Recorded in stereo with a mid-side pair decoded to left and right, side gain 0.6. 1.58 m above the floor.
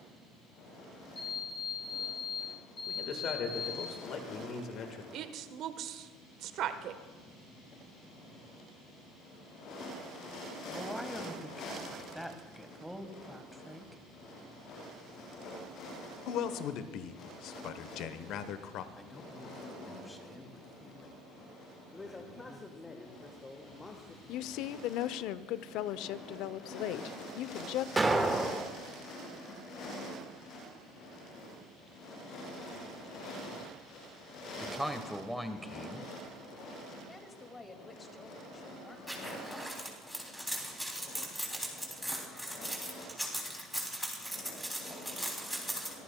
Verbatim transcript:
We have decided that the most likely means of entry... It looks striking. Why are we like that, Pickle, Patrick? Who else would it be? Sputtered Jenny, rather cross. I don't understand. With a class of men, you see, the notion of good fellowship develops late. You can jump. The time for wine came. That is the way in which George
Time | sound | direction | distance
1.1 | an alarm clock | 30° left | 7 m
2.9 | a man speaking | 55° left | 1.6 m
5.1 | a woman speaking | 60° right | 1.2 m
10.7 | a woman speaking | straight ahead | 1.5 m
16.3 | a man speaking | 65° left | 1.0 m
18.9 | a man speaking | 15° left | 3 m
21.9 | a man speaking | 20° left | 1.3 m
24.3 | a woman speaking | 70° left | 0.6 m
28.0 | an explosion | 20° right | 1.2 m
34.6 | a man speaking | 5° right | 1.3 m
37.1 | a woman speaking | 20° left | 2 m
39.1 | a zipper | straight ahead | 3 m